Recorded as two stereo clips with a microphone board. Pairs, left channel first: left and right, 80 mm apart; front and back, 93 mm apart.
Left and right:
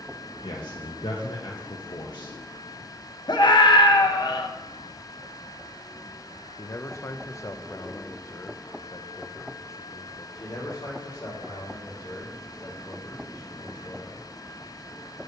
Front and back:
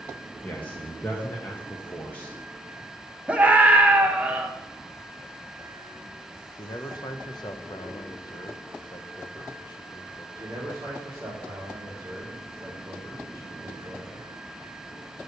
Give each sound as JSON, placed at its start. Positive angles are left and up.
{"t": 0.4, "sound": "a man speaking", "azimuth_deg": 70, "distance_m": 1.1}
{"t": 3.3, "sound": "a scream", "azimuth_deg": 105, "distance_m": 1.0}
{"t": 6.6, "sound": "a man speaking", "azimuth_deg": 40, "distance_m": 0.7}
{"t": 10.4, "sound": "a man speaking", "azimuth_deg": 125, "distance_m": 2.5}